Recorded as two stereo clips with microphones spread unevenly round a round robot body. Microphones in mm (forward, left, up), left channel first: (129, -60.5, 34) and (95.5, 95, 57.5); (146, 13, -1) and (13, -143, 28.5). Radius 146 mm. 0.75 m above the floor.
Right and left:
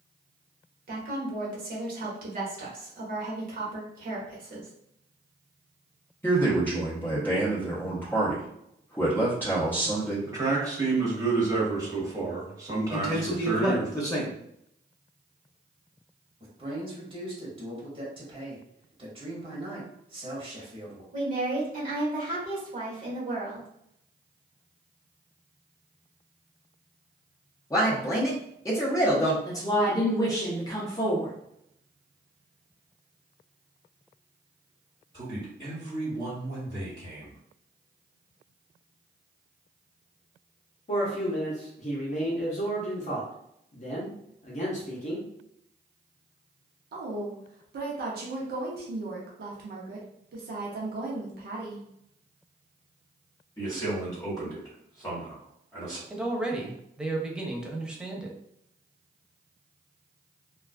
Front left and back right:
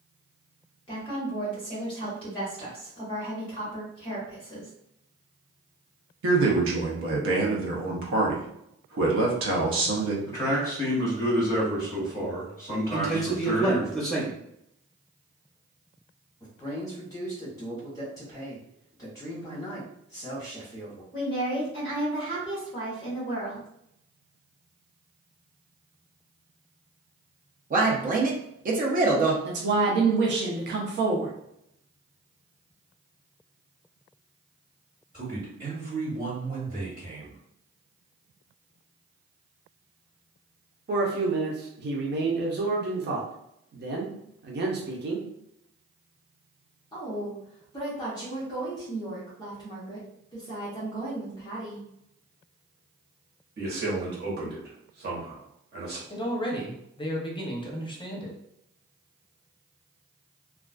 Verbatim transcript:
Back on board, the sailors helped divest us of our heavy copper carapaces. Here they were joined by a band of their own party, who had left Taos some day. The track seemed as good as ever so far. Sometimes with very... the same. With brains reduced, a doable debt to pay. The dream by night, self Sheffield. We married, and I am the happiest wife in the world. Why, blame it, it's a riddle, don't... That's why I didn't wish him to come forward. So did everyone when they came. For a few minutes, he remained absorbed in thought. Then, again speaking... Oh, but I thought you weren't going to New York, laughed Margaret. Besides, I'm going with Patty. The assailant opened it, somehow. And, and already, they are beginning to understand it.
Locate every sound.
0.9 s a woman speaking: 100° left, 1.0 m
6.2 s a man speaking: 150° right, 0.6 m
10.2 s a man speaking: 45° left, 1.1 m
12.9 s a man speaking: 30° right, 0.8 m
16.4 s a man speaking: 80° left, 1.2 m
21.1 s a woman speaking: 105° left, 1.1 m
27.7 s a man speaking: 115° right, 0.6 m
29.4 s a woman speaking: 125° right, 0.6 m
35.1 s a man speaking: 165° left, 1.8 m
40.9 s a man speaking: 95° right, 0.7 m
46.9 s a woman speaking: 115° left, 0.6 m
53.6 s a man speaking: 125° right, 1.2 m
56.1 s a man speaking: 10° left, 0.7 m